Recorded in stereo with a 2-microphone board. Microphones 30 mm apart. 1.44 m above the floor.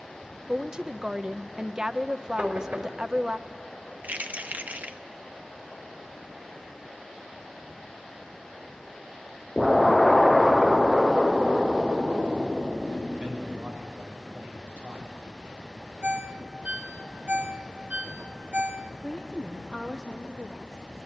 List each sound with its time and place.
0.5 s a woman speaking: 25° right (ahead or behind), 0.9 m
2.4 s knocking: 75° right (ahead or behind), 4.5 m
4.0 s keys jangling: 60° right (ahead or behind), 1.1 m
9.6 s an explosion: 5° left (ahead or behind), 0.7 m
13.2 s a man speaking: 80° right, 5.5 m
16.0 s a ringtone: 35° right (ahead or behind), 1.6 m
19.0 s a woman speaking: 15° left (ahead or behind), 1.2 m